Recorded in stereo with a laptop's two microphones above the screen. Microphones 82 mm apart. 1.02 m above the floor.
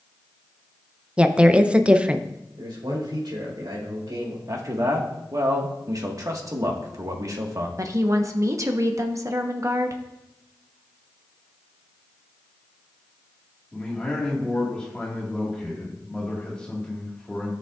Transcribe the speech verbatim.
Yet there is a difference. After that, well, we shall trust to luck for what we shall find. But he wants me to read them, said Ermengarde. When the ironing board was finally located, Mother had something for him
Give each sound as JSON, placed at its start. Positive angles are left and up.
{"t": 1.2, "sound": "a woman speaking", "side_deg": -15, "distance_m": 0.6}
{"t": 2.6, "sound": "a man speaking", "side_deg": -75, "distance_m": 3.0}
{"t": 4.5, "sound": "a man speaking", "side_deg": -50, "distance_m": 1.5}
{"t": 7.8, "sound": "a woman speaking", "side_deg": -45, "distance_m": 0.8}
{"t": 13.7, "sound": "a man speaking", "side_deg": 15, "distance_m": 1.7}